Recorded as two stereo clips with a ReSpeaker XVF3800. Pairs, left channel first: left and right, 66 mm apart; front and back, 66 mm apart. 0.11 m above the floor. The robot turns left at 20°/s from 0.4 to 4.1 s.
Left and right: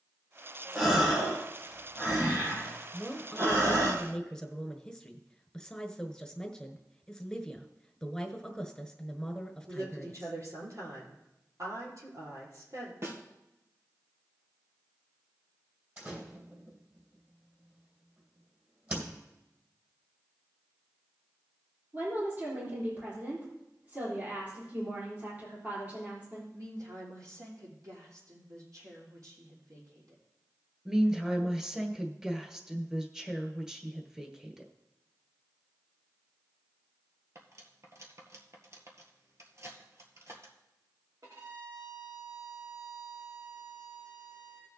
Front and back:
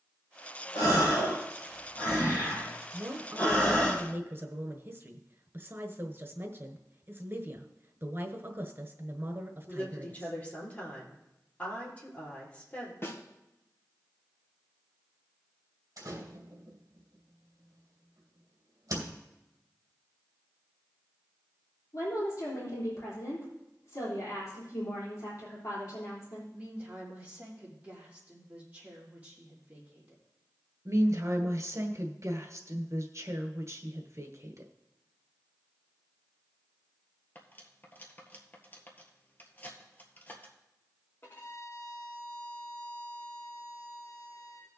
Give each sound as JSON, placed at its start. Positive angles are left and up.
{"t": 0.8, "sound": "a gasp", "azimuth_deg": 0, "distance_m": 2.5}
{"t": 2.9, "sound": "a woman speaking", "azimuth_deg": -175, "distance_m": 1.3}
{"t": 9.7, "sound": "a woman speaking", "azimuth_deg": -65, "distance_m": 3.5}
{"t": 13.0, "sound": "a snare drum", "azimuth_deg": -45, "distance_m": 1.7}
{"t": 16.0, "sound": "a door slam", "azimuth_deg": -150, "distance_m": 2.5}
{"t": 21.9, "sound": "a woman speaking", "azimuth_deg": -30, "distance_m": 4.0}
{"t": 26.5, "sound": "a woman speaking", "azimuth_deg": -110, "distance_m": 4.0}
{"t": 30.9, "sound": "a woman speaking", "azimuth_deg": -165, "distance_m": 1.5}
{"t": 37.4, "sound": "cutlery clinking", "azimuth_deg": -55, "distance_m": 1.7}
{"t": 41.2, "sound": "a violin", "azimuth_deg": -55, "distance_m": 2.5}